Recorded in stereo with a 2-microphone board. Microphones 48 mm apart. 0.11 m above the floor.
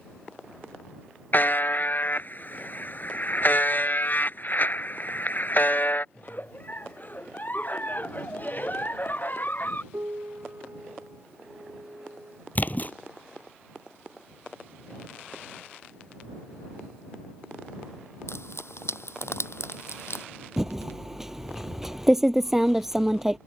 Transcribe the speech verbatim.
This is the sound of someone typing.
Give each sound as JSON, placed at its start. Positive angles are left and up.
{"t": 1.3, "sound": "a buzzer", "side_deg": 45}
{"t": 6.2, "sound": "a giggle", "side_deg": 45}
{"t": 9.9, "sound": "a piano", "side_deg": -65}
{"t": 12.6, "sound": "a splash", "side_deg": 40}
{"t": 18.3, "sound": "frying", "side_deg": 70}
{"t": 20.6, "sound": "typing on a keyboard", "side_deg": -10}